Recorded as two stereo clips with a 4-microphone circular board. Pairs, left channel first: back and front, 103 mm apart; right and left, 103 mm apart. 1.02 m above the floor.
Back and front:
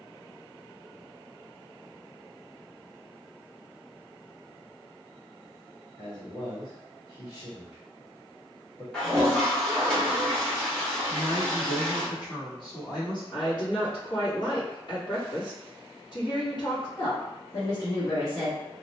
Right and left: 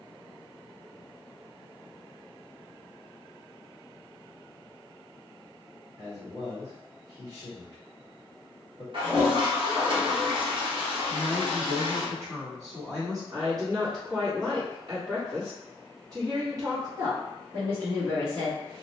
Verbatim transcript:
As it was, he shivered. But tonight we don't have the charm, so I must... I did not quite like, at breakfast, to hear you talk... Well, when Mister Newberry said,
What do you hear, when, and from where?
6.0 s a man speaking: 140° left, 1.7 m
8.9 s a toilet flushing: 100° left, 1.0 m
11.1 s a woman speaking: 145° left, 1.7 m
13.3 s a woman speaking: 140° left, 1.4 m
17.0 s a woman speaking: 130° left, 1.3 m